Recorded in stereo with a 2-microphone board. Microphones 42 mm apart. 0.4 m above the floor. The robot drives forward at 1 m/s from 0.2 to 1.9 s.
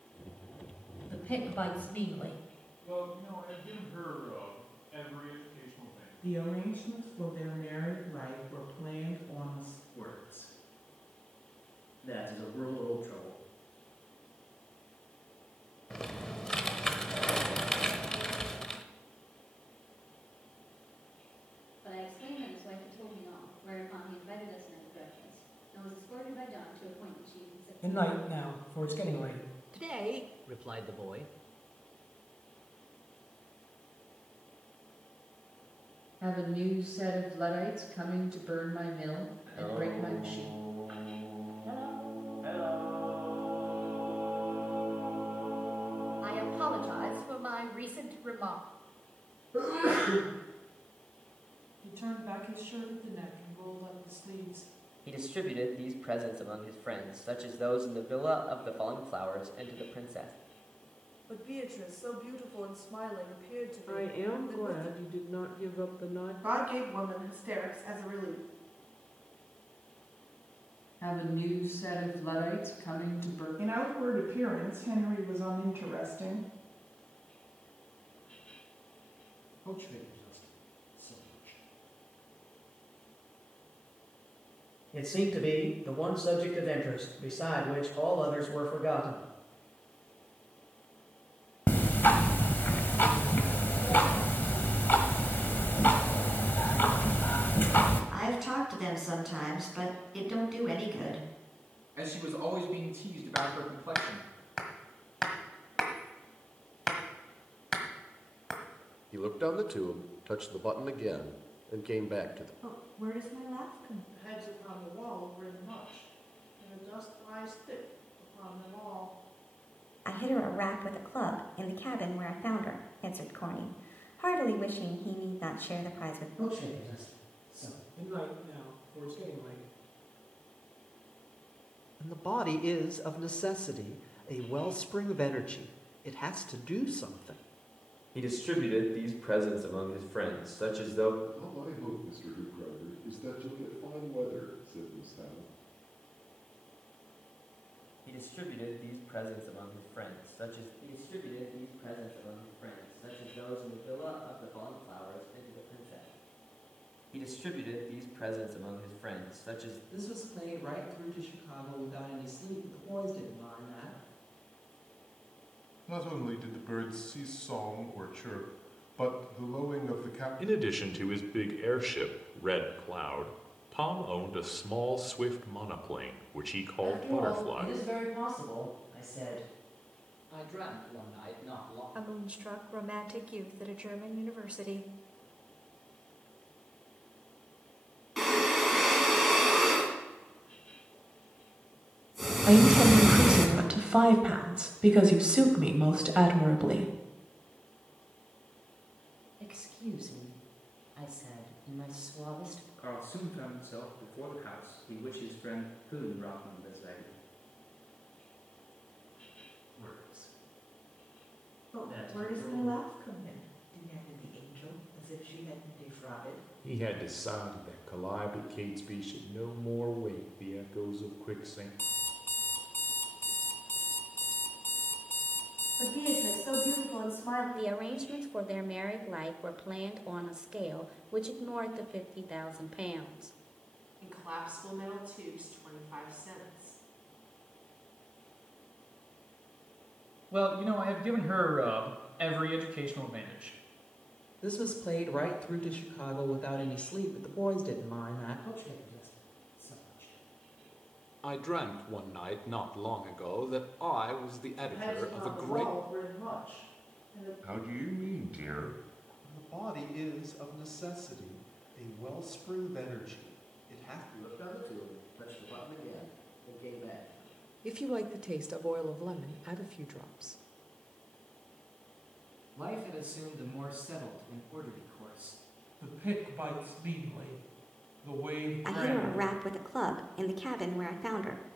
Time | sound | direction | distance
1.1 | a man speaking | 35° left (ahead or behind) | 3 m
2.8 | a man speaking | 5° right (ahead or behind) | 7 m
6.2 | a woman speaking | 45° left (ahead or behind) | 6 m
9.9 | a man speaking | 65° left (ahead or behind) | 4.5 m
15.9 | typing on a keyboard | 15° left (ahead or behind) | 0.8 m
21.8 | a woman speaking | 30° left (ahead or behind) | 6.5 m
27.8 | a man speaking | 60° left (ahead or behind) | 1.8 m
29.7 | a man speaking | 25° right (ahead or behind) | 0.8 m
36.2 | a woman speaking | 20° right (ahead or behind) | 2 m
39.5 | singing | 55° right (ahead or behind) | 2 m
46.2 | a woman speaking | 40° right (ahead or behind) | 1.9 m
49.5 | a sneeze | 45° right (ahead or behind) | 4 m
51.8 | a woman speaking | 70° right (ahead or behind) | 3 m
55.1 | a man speaking | 20° right (ahead or behind) | 1.5 m
61.3 | a woman speaking | centre (ahead or behind) | 1.5 m
63.9 | a woman speaking | 35° left (ahead or behind) | 1.0 m
66.4 | a woman speaking | 35° right (ahead or behind) | 3 m
71.0 | a woman speaking | 70° left (ahead or behind) | 2.5 m
73.6 | a woman speaking | 60° right (ahead or behind) | 3 m
79.7 | a man speaking | 55° left (ahead or behind) | 3 m
84.9 | a man speaking | 15° left (ahead or behind) | 1.6 m
91.7 | ticking | 55° left (ahead or behind) | 1.2 m
98.1 | a woman speaking | 5° right (ahead or behind) | 4.5 m
102.0 | a man speaking | 70° right (ahead or behind) | 3 m
103.3 | hammering | 10° left (ahead or behind) | 1.6 m
109.1 | a man speaking | 15° right (ahead or behind) | 1.0 m
112.6 | a woman speaking | 40° right (ahead or behind) | 3 m
114.1 | a woman speaking | 5° right (ahead or behind) | 6.5 m
120.0 | a woman speaking | 55° left (ahead or behind) | 1.4 m
126.4 | a man speaking | 20° right (ahead or behind) | 5.5 m
128.0 | a man speaking | 40° right (ahead or behind) | 5 m
132.0 | a man speaking | 30° left (ahead or behind) | 0.9 m
138.2 | a man speaking | centre (ahead or behind) | 1.6 m
141.2 | a man speaking | 35° right (ahead or behind) | 6 m
148.1 | a man speaking | 65° left (ahead or behind) | 1.7 m
150.8 | a man speaking | 45° left (ahead or behind) | 4 m
157.1 | a man speaking | 5° right (ahead or behind) | 2 m
159.9 | a woman speaking | centre (ahead or behind) | 6 m
165.9 | a man speaking | 20° left (ahead or behind) | 2.0 m
170.4 | a man speaking | centre (ahead or behind) | 1.0 m
176.8 | a woman speaking | 5° left (ahead or behind) | 2.5 m
180.3 | a man speaking | centre (ahead or behind) | 6.5 m
181.9 | a woman speaking | 30° right (ahead or behind) | 1.1 m
188.2 | breathing | centre (ahead or behind) | 2.5 m
192.5 | a woman speaking | 25° right (ahead or behind) | 1.8 m
199.4 | a woman speaking | 25° right (ahead or behind) | 2.0 m
202.8 | a man speaking | 80° left | 4.5 m
209.8 | a man speaking | 25° right (ahead or behind) | 4.5 m
211.7 | a woman speaking | 35° left (ahead or behind) | 6 m
216.6 | a man speaking | centre (ahead or behind) | 1.1 m
221.8 | an alarm clock | 65° left (ahead or behind) | 1.4 m
225.8 | a woman speaking | 70° left (ahead or behind) | 3 m
227.6 | a woman speaking | 20° right (ahead or behind) | 1.1 m
234.0 | a woman speaking | 30° right (ahead or behind) | 3.5 m
240.3 | a man speaking | 30° right (ahead or behind) | 1.5 m
244.4 | a woman speaking | 30° left (ahead or behind) | 1.5 m
248.4 | a man speaking | 60° left (ahead or behind) | 3 m
251.2 | a man speaking | 15° left (ahead or behind) | 0.8 m
254.7 | a woman speaking | 30° left (ahead or behind) | 5 m
257.4 | a man speaking | 30° right (ahead or behind) | 2.0 m
259.2 | a man speaking | 10° left (ahead or behind) | 2.5 m
264.1 | a man speaking | 70° left (ahead or behind) | 4.5 m
267.6 | a woman speaking | 20° right (ahead or behind) | 0.8 m
272.6 | a man speaking | 35° right (ahead or behind) | 3.5 m
275.8 | a man speaking | 55° right (ahead or behind) | 2.5 m
278.6 | a woman speaking | 5° right (ahead or behind) | 1.1 m